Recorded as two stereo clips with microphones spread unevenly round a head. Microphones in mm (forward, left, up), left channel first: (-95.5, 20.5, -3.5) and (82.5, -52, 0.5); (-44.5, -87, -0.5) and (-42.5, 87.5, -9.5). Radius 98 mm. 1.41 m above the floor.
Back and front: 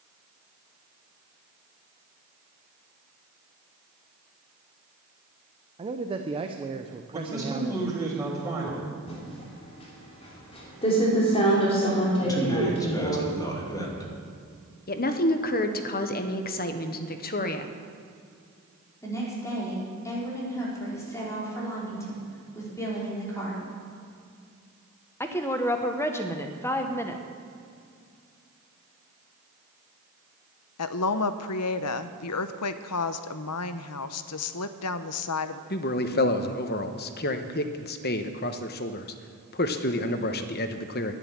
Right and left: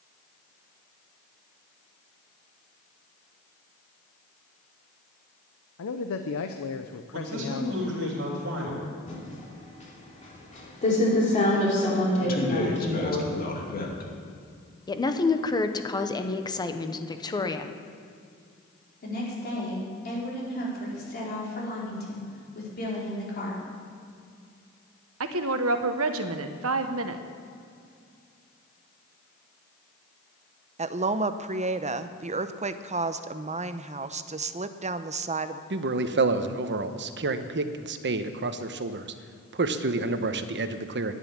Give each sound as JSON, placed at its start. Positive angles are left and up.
{"t": 5.8, "sound": "a man speaking", "azimuth_deg": -90, "distance_m": 0.7}
{"t": 7.1, "sound": "a man speaking", "azimuth_deg": 50, "distance_m": 3.0}
{"t": 9.1, "sound": "typing on a keyboard", "azimuth_deg": -140, "distance_m": 3.0}
{"t": 12.2, "sound": "a man speaking", "azimuth_deg": -130, "distance_m": 2.5}
{"t": 14.9, "sound": "a woman speaking", "azimuth_deg": -160, "distance_m": 1.0}
{"t": 19.0, "sound": "a woman speaking", "azimuth_deg": -125, "distance_m": 4.5}
{"t": 25.2, "sound": "a woman speaking", "azimuth_deg": 80, "distance_m": 1.0}
{"t": 30.8, "sound": "a woman speaking", "azimuth_deg": 145, "distance_m": 0.7}
{"t": 35.7, "sound": "a man speaking", "azimuth_deg": 115, "distance_m": 0.9}